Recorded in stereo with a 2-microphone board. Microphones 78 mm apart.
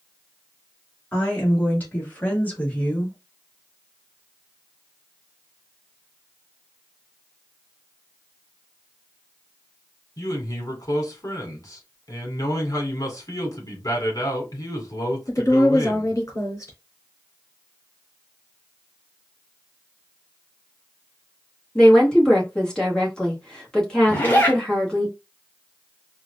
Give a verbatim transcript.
I am going to be friends with you. You and he were close friends, and knowing how you must feel to be batted out, he was loath But the to door go was in. already closed. They went to breakfast directly, but Catherine could hardly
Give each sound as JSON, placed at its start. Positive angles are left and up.
{"t": 1.1, "sound": "a woman speaking", "side_deg": 25, "distance_m": 2.0}
{"t": 10.2, "sound": "a man speaking", "side_deg": 45, "distance_m": 2.0}
{"t": 15.3, "sound": "a woman speaking", "side_deg": 45, "distance_m": 2.5}
{"t": 21.8, "sound": "a woman speaking", "side_deg": 10, "distance_m": 1.7}
{"t": 24.1, "sound": "a zipper", "side_deg": 30, "distance_m": 1.2}